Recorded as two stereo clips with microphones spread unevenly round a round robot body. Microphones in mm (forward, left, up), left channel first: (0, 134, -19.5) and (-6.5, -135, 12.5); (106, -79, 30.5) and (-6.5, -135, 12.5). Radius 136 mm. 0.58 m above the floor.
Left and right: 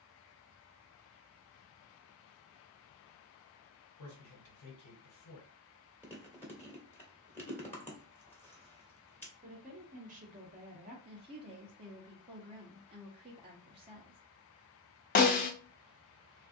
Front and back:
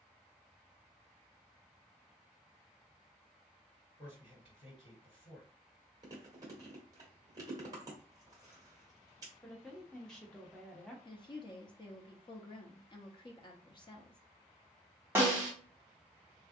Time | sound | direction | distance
4.0 | a man speaking | 85° left | 1.8 m
6.0 | chewing | 160° left | 1.2 m
9.4 | a woman speaking | 70° right | 0.9 m
11.1 | a woman speaking | 20° right | 0.8 m
15.2 | a snare drum | 140° left | 0.5 m